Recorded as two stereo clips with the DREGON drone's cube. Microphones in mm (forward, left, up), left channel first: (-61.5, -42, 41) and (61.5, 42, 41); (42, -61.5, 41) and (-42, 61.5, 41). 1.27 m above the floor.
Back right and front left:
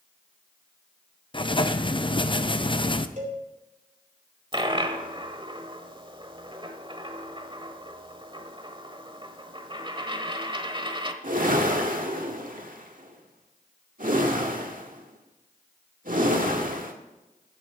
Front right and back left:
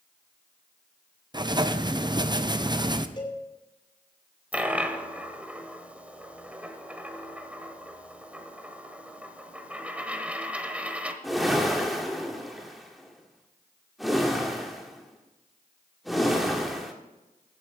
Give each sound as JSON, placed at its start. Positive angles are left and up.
{"t": 1.3, "sound": "writing", "azimuth_deg": 175, "distance_m": 0.7}
{"t": 3.2, "sound": "a cowbell", "azimuth_deg": 0, "distance_m": 2.5}
{"t": 4.5, "sound": "a dropped coin", "azimuth_deg": 50, "distance_m": 1.2}
{"t": 11.2, "sound": "a whoosh", "azimuth_deg": 35, "distance_m": 1.6}